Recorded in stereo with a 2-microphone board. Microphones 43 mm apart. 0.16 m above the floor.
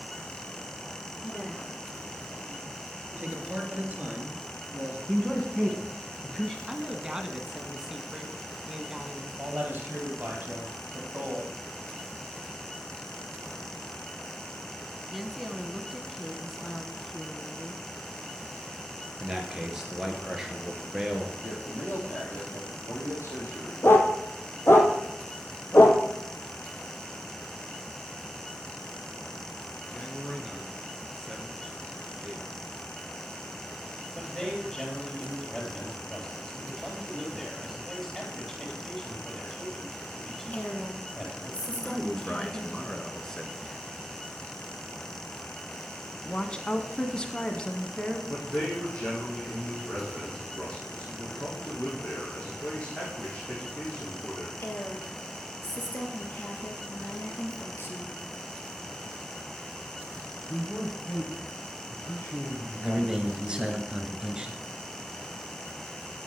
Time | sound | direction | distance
1.2 | a woman speaking | 25° right (ahead or behind) | 5.5 m
3.2 | a man speaking | 35° right (ahead or behind) | 2.5 m
5.1 | a man speaking | 10° left (ahead or behind) | 1.7 m
6.7 | a man speaking | 15° right (ahead or behind) | 1.2 m
9.4 | a man speaking | 45° right (ahead or behind) | 4 m
15.1 | a woman speaking | centre (ahead or behind) | 1.1 m
19.2 | a man speaking | 10° right (ahead or behind) | 2 m
21.4 | a man speaking | 80° left | 5.5 m
23.8 | a dog barking | 65° left (ahead or behind) | 1.7 m
29.9 | a man speaking | 10° left (ahead or behind) | 2 m
34.1 | a man speaking | 10° left (ahead or behind) | 3.5 m
40.5 | a woman speaking | 35° left (ahead or behind) | 2.5 m
41.8 | a man speaking | 15° left (ahead or behind) | 1.6 m
46.2 | a woman speaking | 20° left (ahead or behind) | 1.1 m
48.3 | a man speaking | 25° left (ahead or behind) | 7 m
54.6 | a woman speaking | 65° left (ahead or behind) | 3 m
60.5 | a man speaking | 65° left (ahead or behind) | 4.5 m
62.8 | a man speaking | 20° right (ahead or behind) | 1.8 m